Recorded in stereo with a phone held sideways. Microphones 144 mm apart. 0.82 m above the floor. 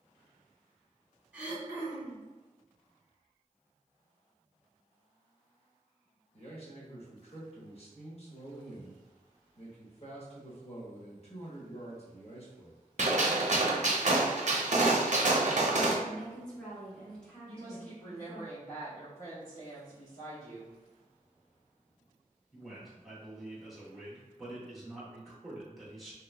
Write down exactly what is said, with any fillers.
The ice anchors were tripped and we steamed slowly in, making fast to the floe within two hundred yards of the ice floe. The Americans rallied and attacked. You must keep remembering that your friend stands beside you. He went, I believe, as a Whig, but it is not recorded that he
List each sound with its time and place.
1.3 s throat clearing: 15° right (ahead or behind), 1.4 m
6.3 s a man speaking: 45° left (ahead or behind), 0.9 m
13.0 s a gunshot: 55° right (ahead or behind), 0.5 m
16.0 s a woman speaking: 5° left (ahead or behind), 1.3 m
17.5 s a woman speaking: 50° left (ahead or behind), 1.5 m
22.5 s a man speaking: centre (ahead or behind), 1.0 m